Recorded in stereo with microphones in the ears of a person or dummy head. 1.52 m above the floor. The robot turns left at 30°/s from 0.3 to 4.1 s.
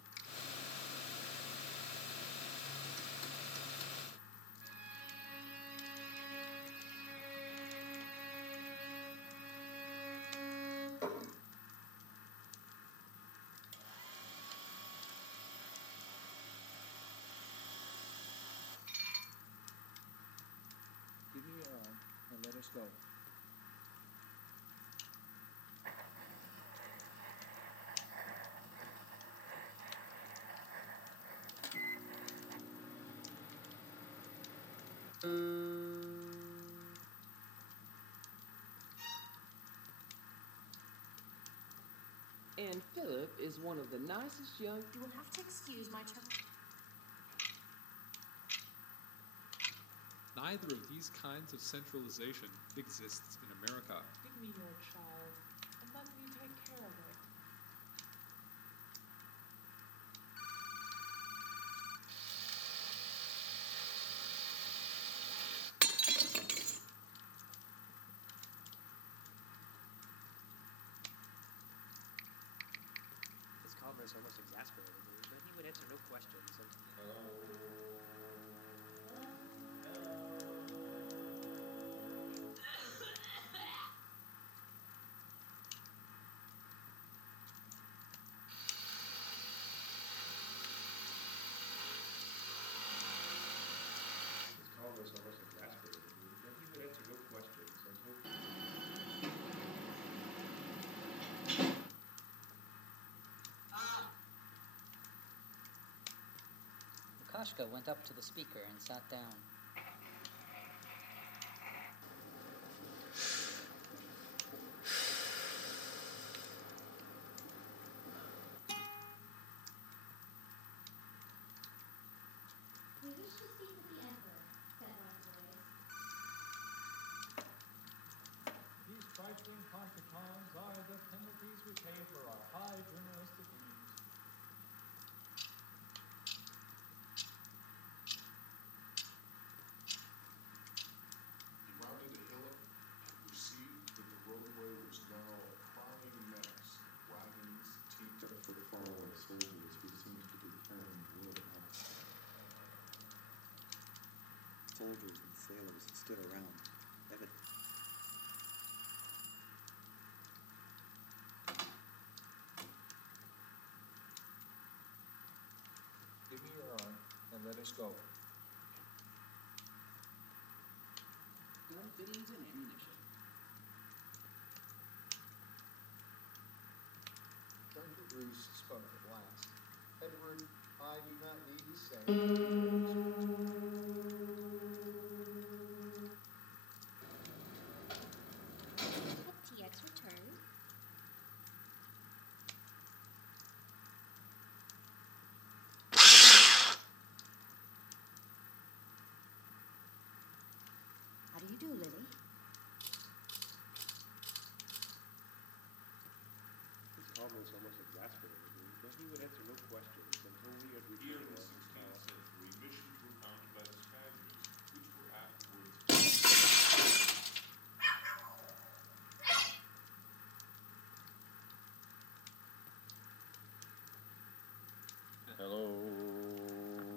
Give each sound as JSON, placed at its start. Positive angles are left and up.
{"t": 0.1, "sound": "a finger snap", "side_deg": 70, "distance_m": 3.0}
{"t": 4.6, "sound": "a violin", "side_deg": -10, "distance_m": 3.5}
{"t": 11.0, "sound": "dishes clattering", "side_deg": 15, "distance_m": 1.9}
{"t": 13.7, "sound": "a hair dryer", "side_deg": -25, "distance_m": 2.0}
{"t": 18.9, "sound": "dishes clattering", "side_deg": -5, "distance_m": 0.9}
{"t": 21.3, "sound": "a man speaking", "side_deg": 45, "distance_m": 0.5}
{"t": 25.8, "sound": "writing", "side_deg": -45, "distance_m": 0.8}
{"t": 31.6, "sound": "a microwave", "side_deg": 15, "distance_m": 0.6}
{"t": 35.2, "sound": "a guitar", "side_deg": -15, "distance_m": 5.0}
{"t": 39.0, "sound": "a violin", "side_deg": 80, "distance_m": 6.5}
{"t": 42.6, "sound": "a woman speaking", "side_deg": -25, "distance_m": 0.5}
{"t": 44.9, "sound": "a woman speaking", "side_deg": 15, "distance_m": 3.5}
{"t": 46.3, "sound": "ticking", "side_deg": 10, "distance_m": 0.7}
{"t": 50.4, "sound": "a man speaking", "side_deg": 70, "distance_m": 0.6}
{"t": 54.2, "sound": "a woman speaking", "side_deg": 10, "distance_m": 3.0}
{"t": 60.4, "sound": "a phone ringing", "side_deg": 55, "distance_m": 1.1}
{"t": 62.1, "sound": "sawing", "side_deg": -35, "distance_m": 0.8}
{"t": 65.8, "sound": "breaking glass", "side_deg": -5, "distance_m": 1.7}
{"t": 72.2, "sound": "typing on a keyboard", "side_deg": -50, "distance_m": 0.8}
{"t": 73.6, "sound": "a man speaking", "side_deg": 85, "distance_m": 0.9}
{"t": 76.9, "sound": "singing", "side_deg": -15, "distance_m": 5.0}
{"t": 82.6, "sound": "a cough", "side_deg": 5, "distance_m": 6.0}
{"t": 88.5, "sound": "sawing", "side_deg": -10, "distance_m": 6.5}
{"t": 94.6, "sound": "a man speaking", "side_deg": -10, "distance_m": 6.0}
{"t": 98.2, "sound": "a door slam", "side_deg": -5, "distance_m": 1.1}
{"t": 103.7, "sound": "a scream", "side_deg": 75, "distance_m": 8.5}
{"t": 107.2, "sound": "a man speaking", "side_deg": -20, "distance_m": 0.7}
{"t": 109.8, "sound": "writing", "side_deg": 50, "distance_m": 1.5}
{"t": 112.0, "sound": "breathing", "side_deg": 70, "distance_m": 2.0}
{"t": 118.7, "sound": "a guitar", "side_deg": 30, "distance_m": 3.5}
{"t": 123.0, "sound": "a woman speaking", "side_deg": 40, "distance_m": 7.0}
{"t": 125.9, "sound": "a phone ringing", "side_deg": 50, "distance_m": 1.5}
{"t": 127.4, "sound": "chopping", "side_deg": 40, "distance_m": 1.0}
{"t": 128.8, "sound": "a man speaking", "side_deg": 25, "distance_m": 3.0}
{"t": 135.4, "sound": "ticking", "side_deg": 25, "distance_m": 1.7}
{"t": 141.7, "sound": "a man speaking", "side_deg": 40, "distance_m": 4.5}
{"t": 148.2, "sound": "a man speaking", "side_deg": 45, "distance_m": 3.0}
{"t": 151.7, "sound": "an explosion", "side_deg": 65, "distance_m": 3.0}
{"t": 154.8, "sound": "a man speaking", "side_deg": 50, "distance_m": 1.2}
{"t": 157.4, "sound": "a phone ringing", "side_deg": 20, "distance_m": 1.8}
{"t": 161.5, "sound": "a cupboard door", "side_deg": -15, "distance_m": 1.2}
{"t": 166.3, "sound": "a man speaking", "side_deg": 25, "distance_m": 2.5}
{"t": 171.7, "sound": "a man speaking", "side_deg": -20, "distance_m": 2.5}
{"t": 177.7, "sound": "a man speaking", "side_deg": 20, "distance_m": 2.5}
{"t": 182.1, "sound": "a piano", "side_deg": 50, "distance_m": 1.0}
{"t": 187.0, "sound": "a buzzer", "side_deg": 25, "distance_m": 4.5}
{"t": 189.2, "sound": "a woman speaking", "side_deg": 45, "distance_m": 1.6}
{"t": 195.9, "sound": "a drill", "side_deg": 0, "distance_m": 0.5}
{"t": 201.3, "sound": "a woman speaking", "side_deg": 45, "distance_m": 1.4}
{"t": 202.8, "sound": "a camera shutter", "side_deg": 10, "distance_m": 3.5}
{"t": 207.0, "sound": "a man speaking", "side_deg": 40, "distance_m": 1.1}
{"t": 211.0, "sound": "a man speaking", "side_deg": 20, "distance_m": 7.5}
{"t": 215.9, "sound": "breaking glass", "side_deg": 40, "distance_m": 2.5}
{"t": 217.8, "sound": "an explosion", "side_deg": 15, "distance_m": 2.0}
{"t": 219.3, "sound": "a guitar", "side_deg": 30, "distance_m": 4.5}
{"t": 225.3, "sound": "singing", "side_deg": 25, "distance_m": 0.5}